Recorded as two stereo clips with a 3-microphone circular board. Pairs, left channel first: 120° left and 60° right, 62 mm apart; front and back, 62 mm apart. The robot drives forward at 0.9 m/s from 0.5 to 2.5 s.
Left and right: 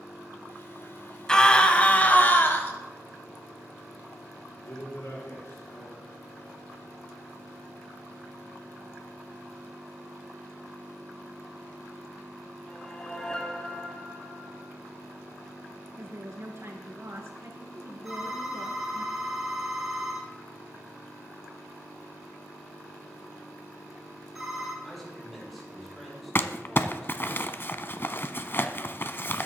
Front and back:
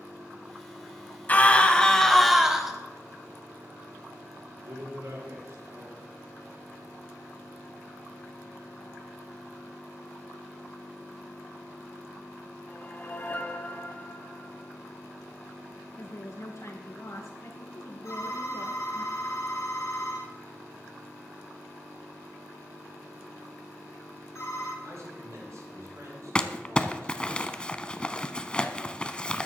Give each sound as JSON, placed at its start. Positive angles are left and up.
{"t": 1.3, "sound": "a scream", "azimuth_deg": 50, "distance_m": 1.8}
{"t": 4.6, "sound": "a man speaking", "azimuth_deg": 155, "distance_m": 6.0}
{"t": 12.7, "sound": "a whoosh", "azimuth_deg": 45, "distance_m": 1.6}
{"t": 16.0, "sound": "a woman speaking", "azimuth_deg": -25, "distance_m": 3.5}
{"t": 18.1, "sound": "a phone ringing", "azimuth_deg": 25, "distance_m": 6.0}
{"t": 24.8, "sound": "a man speaking", "azimuth_deg": -150, "distance_m": 7.5}
{"t": 26.4, "sound": "crumpling", "azimuth_deg": 70, "distance_m": 0.7}